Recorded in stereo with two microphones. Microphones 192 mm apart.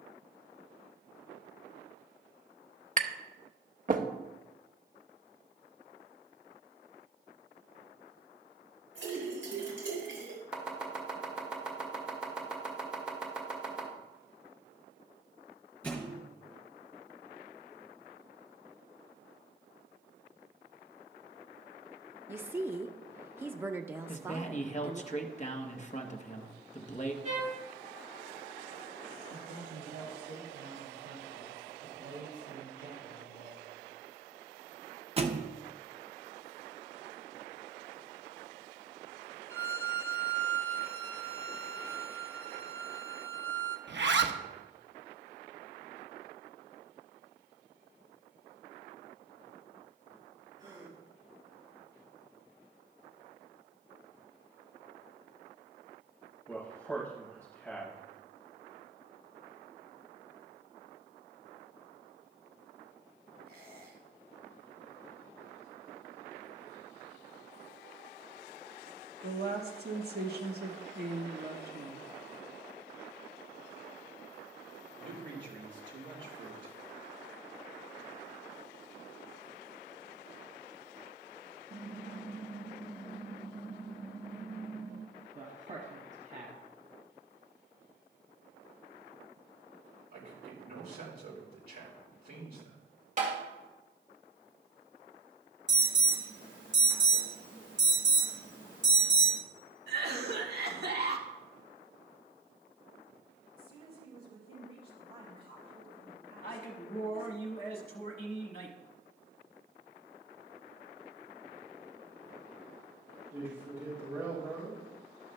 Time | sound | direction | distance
3.0 | tapping | 45° right (ahead or behind) | 0.7 m
8.9 | a splash | 80° right | 3.5 m
10.5 | chopping | 5° right (ahead or behind) | 1.5 m
15.8 | a thud | 5° left (ahead or behind) | 3.5 m
22.3 | a woman speaking | 10° right (ahead or behind) | 0.5 m
24.1 | a man speaking | 40° left (ahead or behind) | 0.9 m
27.2 | a trumpet | 40° right (ahead or behind) | 5 m
29.3 | a man speaking | 75° right (ahead or behind) | 1.8 m
35.2 | a thud | 30° right (ahead or behind) | 0.7 m
39.5 | a violin | 10° left (ahead or behind) | 0.7 m
43.9 | a zipper | 70° right (ahead or behind) | 0.7 m
50.6 | a gasp | 20° right (ahead or behind) | 4.5 m
56.5 | a man speaking | 10° left (ahead or behind) | 4.5 m
63.5 | a squeak | 55° right (ahead or behind) | 2.5 m
69.2 | a woman speaking | 60° right (ahead or behind) | 1.3 m
75.0 | a man speaking | 70° right (ahead or behind) | 2.5 m
81.7 | typing on a keyboard | 40° right (ahead or behind) | 2.5 m
85.3 | a man speaking | 40° right (ahead or behind) | 1.3 m
90.1 | a man speaking | 55° right (ahead or behind) | 3.5 m
93.2 | tapping | 40° right (ahead or behind) | 2.5 m
95.7 | an alarm | 75° right (ahead or behind) | 3 m
99.9 | a cough | 60° right (ahead or behind) | 1.7 m
103.6 | a woman speaking | 30° right (ahead or behind) | 3.5 m
106.4 | a man speaking | 35° left (ahead or behind) | 1.0 m
113.3 | a man speaking | 15° right (ahead or behind) | 5 m